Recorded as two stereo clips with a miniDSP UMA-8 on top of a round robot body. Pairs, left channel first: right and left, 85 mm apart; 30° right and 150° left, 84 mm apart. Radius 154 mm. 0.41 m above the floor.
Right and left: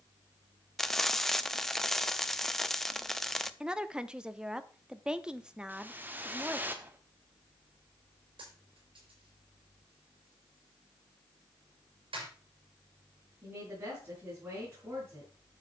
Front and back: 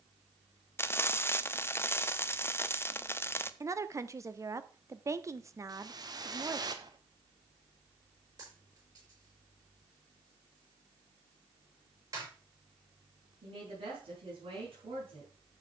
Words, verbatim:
In other countries of Europe, the banking snob is more He made the best of his way towards it.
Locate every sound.
0.8 s frying: 5° right, 0.9 m
3.6 s a woman speaking: 165° left, 1.0 m
5.7 s a whoosh: 150° left, 1.7 m
8.4 s a dropped coin: 105° left, 5.5 m
13.4 s a woman speaking: 155° left, 5.5 m